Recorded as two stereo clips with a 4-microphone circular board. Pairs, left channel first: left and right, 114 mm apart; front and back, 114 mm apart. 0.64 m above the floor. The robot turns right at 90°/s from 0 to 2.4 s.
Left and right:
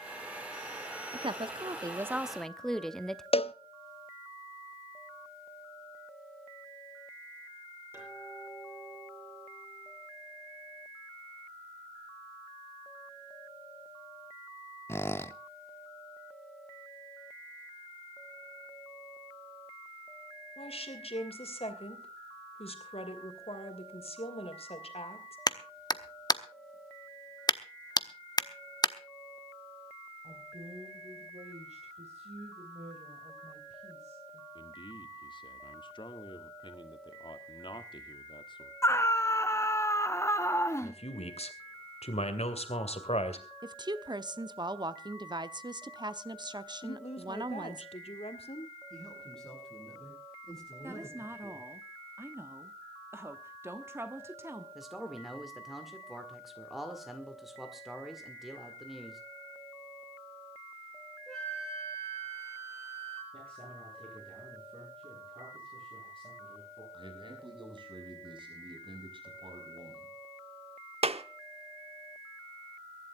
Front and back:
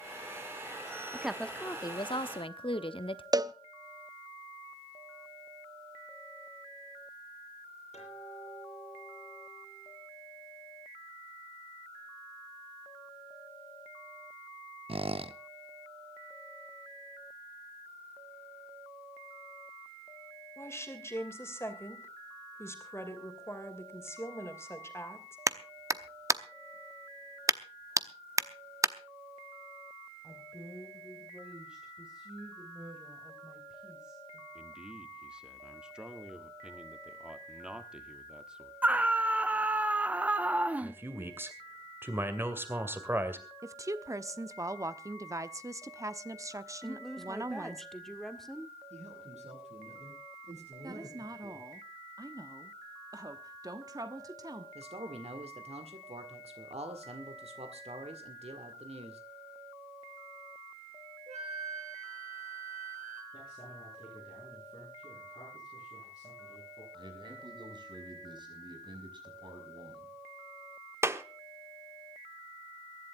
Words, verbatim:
A cup of coffee was also included in the t- Why should James the Second, whose credit required the concealment of such acts, I burned with rage to pursue the murder of my peace. Indeed, he said, I am strongly of opinion that they ought not to hear that sort of thing. In a few weeks, to my no small surprise, if two persons while walking divide so as to pass an obstruction one-on-one, did you, Remsen? He helped himself to another. That is not all. I know. Oh, don't trouble to tell. The story we know is the township vortex where all assemble to swap stories and deal out the news. Next summer I'll take her down and the furniture and carpets so she'll have something to look for. I have amply illustrated this in the appendix to part one.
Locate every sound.
1.1 s a woman speaking: 110° right, 0.9 m; by 3.2 s 5° left, 0.9 m
3.3 s a cowbell: 125° left, 0.5 m
7.9 s a guitar: 25° right, 9.5 m
14.9 s a squeak: 155° left, 0.7 m
20.6 s a woman speaking: 65° left, 2.5 m
25.5 s a clap: 130° left, 0.8 m
30.2 s a woman speaking: 100° right, 3 m
34.5 s a man speaking: 100° left, 1.6 m
38.8 s a scream: 120° left, 0.6 m
40.8 s a man speaking: 110° left, 2.5 m
43.6 s a woman speaking: 125° right, 0.8 m
46.8 s a woman speaking: 85° left, 1.8 m
48.9 s a man speaking: 175° left, 7.5 m
50.8 s a woman speaking: 145° right, 1.2 m
54.8 s a man speaking: straight behind, 1.8 m
61.3 s a flute: straight behind, 9 m
63.3 s a man speaking: 50° right, 9.5 m
66.9 s a man speaking: 135° right, 6 m
71.0 s a clap: 115° right, 0.9 m